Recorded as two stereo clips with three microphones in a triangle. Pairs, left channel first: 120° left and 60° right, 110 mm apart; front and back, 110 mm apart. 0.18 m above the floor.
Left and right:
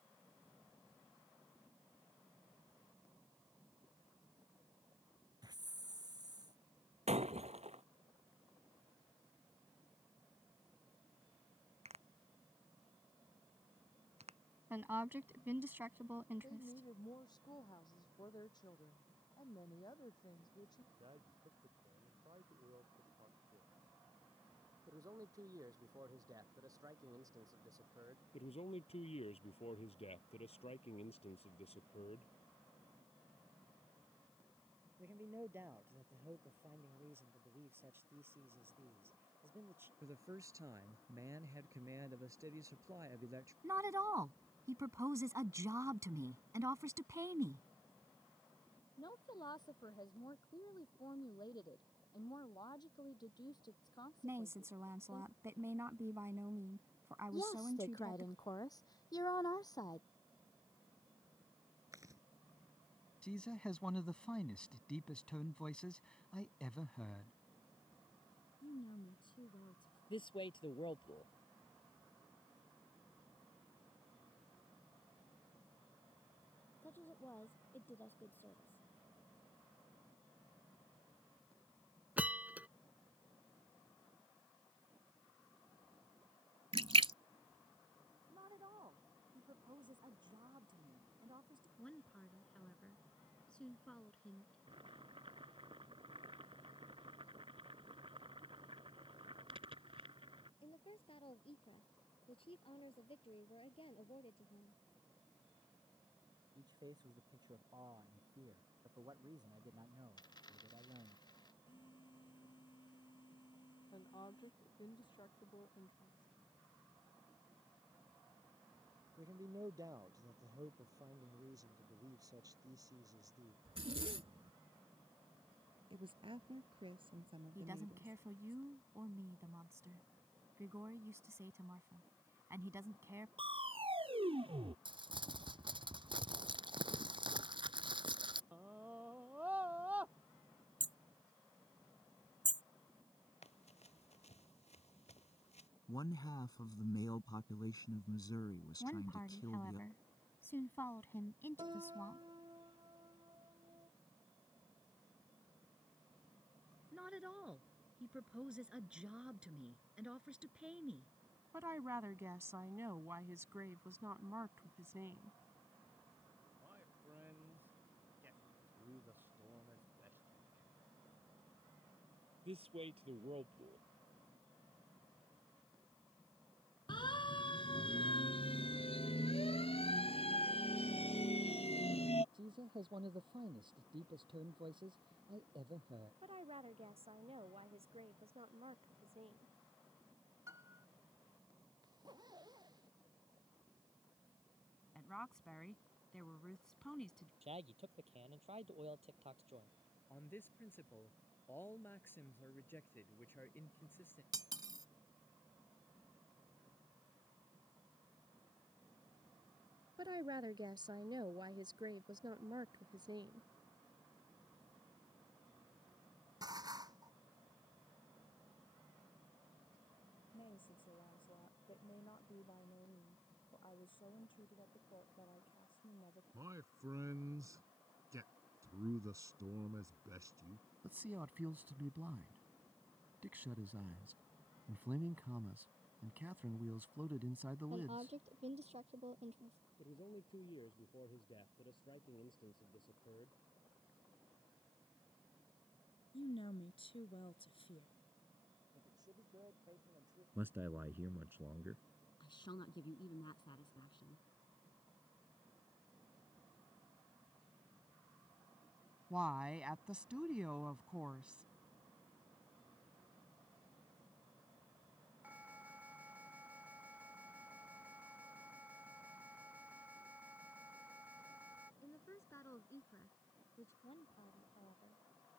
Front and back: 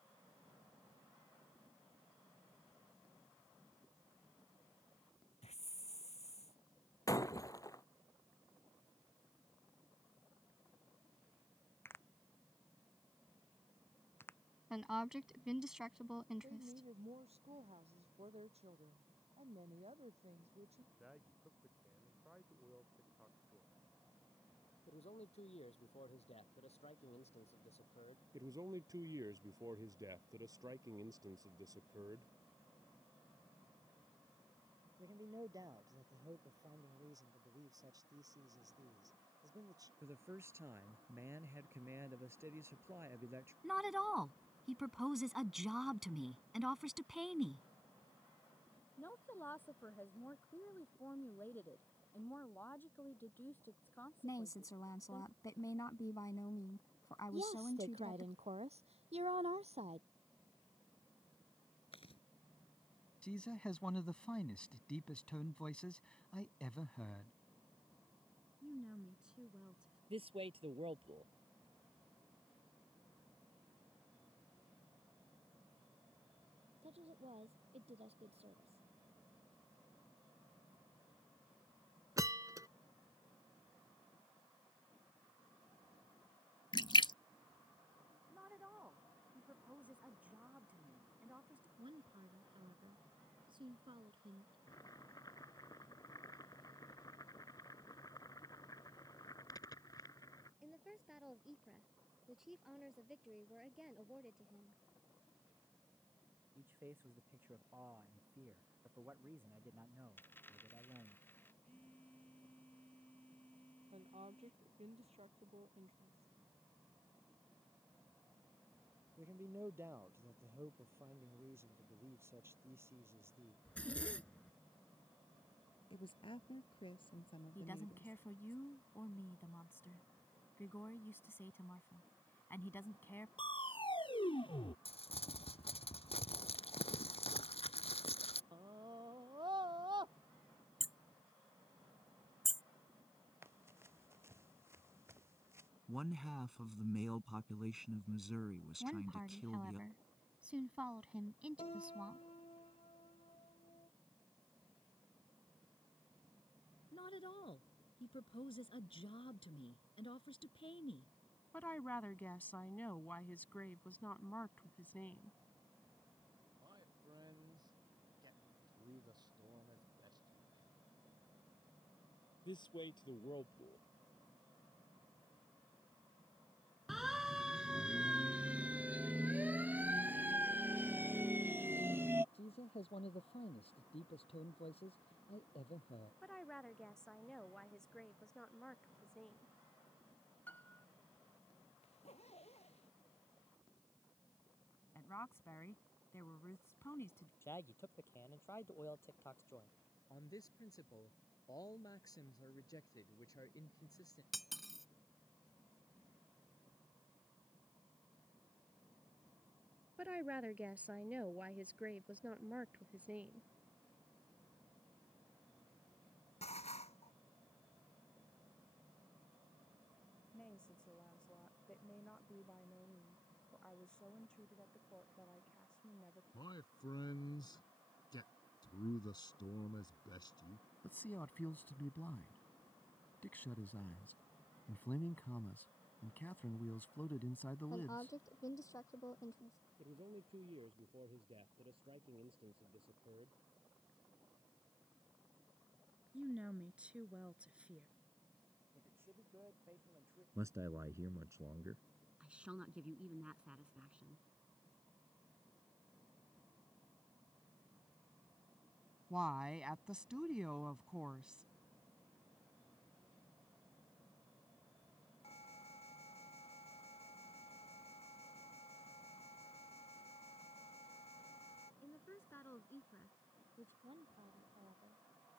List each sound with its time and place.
5.4 s a hiss: 10° right
7.1 s breaking glass: 60° right
11.8 s a pop: 70° right
14.7 s a woman speaking: 105° right
16.4 s a woman speaking: 170° left
20.9 s a man speaking: 95° right
24.9 s a man speaking: 5° right
28.3 s a man speaking: 125° left
35.0 s a man speaking: 130° right
40.0 s a man speaking: 115° right
43.6 s a woman speaking: 95° right
49.0 s a woman speaking: 70° left
54.2 s a woman speaking: 15° right
57.3 s a woman speaking: 175° left
61.9 s chewing: 5° right
63.2 s a man speaking: 60° left
68.6 s a woman speaking: 100° left
70.1 s a man speaking: 155° left
76.8 s a woman speaking: 170° right
82.2 s a bell: 130° right
86.7 s a splash: 35° right
88.3 s a woman speaking: 105° right
91.8 s a woman speaking: 160° right
94.7 s boiling: 45° right
100.6 s a woman speaking: 95° left
106.5 s a man speaking: 110° right
110.2 s a dropped coin: 70° left
111.6 s a phone buzzing: 75° left
113.9 s a woman speaking: 165° left
119.2 s a man speaking: 115° right
123.7 s a zipper: 75° right
125.9 s a woman speaking: 30° right
127.5 s a woman speaking: 40° right
133.4 s crushing: 35° right
134.8 s crumpling: 20° right
138.5 s a scream: 135° right
140.8 s hammering: 95° right
143.4 s running footsteps: 115° left
145.9 s a man speaking: 95° left
148.8 s a woman speaking: 120° left
151.6 s a piano: 15° right
156.9 s a woman speaking: 20° left
161.5 s a woman speaking: 50° right
166.6 s a man speaking: 130° right
172.4 s a man speaking: 40° right
176.9 s a siren: 95° left; by 182.2 s 110° left
182.3 s a man speaking: 20° right
186.2 s a woman speaking: 85° right
190.5 s a piano: 50° right
191.8 s a zipper: 10° right
194.9 s a woman speaking: 40° left
197.4 s a man speaking: 65° right
200.1 s a man speaking: 50° left
204.3 s cutlery clinking: 90° right
210.0 s a woman speaking: 105° right
216.4 s dishes clattering: 10° right
220.3 s a woman speaking: 80° left
226.3 s a man speaking: 15° right
230.8 s a man speaking: 30° right
237.7 s a woman speaking: 60° right
239.8 s a man speaking: 155° left
246.1 s a woman speaking: 100° left
248.7 s a man speaking: 110° right
250.3 s a man speaking: 125° right
252.2 s a woman speaking: 105° left
259.1 s a woman speaking: 120° right
265.2 s an alarm: 15° left
271.8 s a woman speaking: 65° left
273.8 s a woman speaking: 145° left